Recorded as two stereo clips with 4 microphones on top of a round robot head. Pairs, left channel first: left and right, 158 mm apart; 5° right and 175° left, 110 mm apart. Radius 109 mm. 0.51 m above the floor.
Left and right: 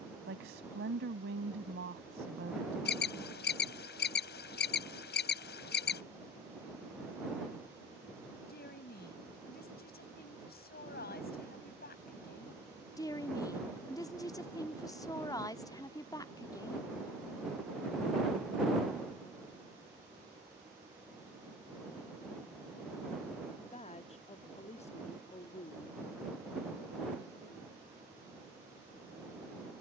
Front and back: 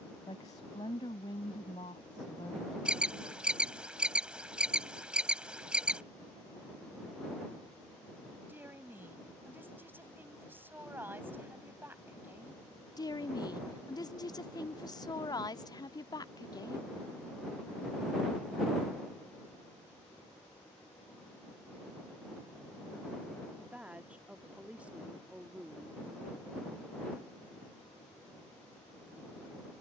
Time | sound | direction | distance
0.3 | a woman speaking | 65° right | ?
2.9 | an alarm | 95° left | ?
8.5 | a woman speaking | 105° left | ?
13.0 | a woman speaking | 30° left | ?
23.6 | a woman speaking | 100° left | ?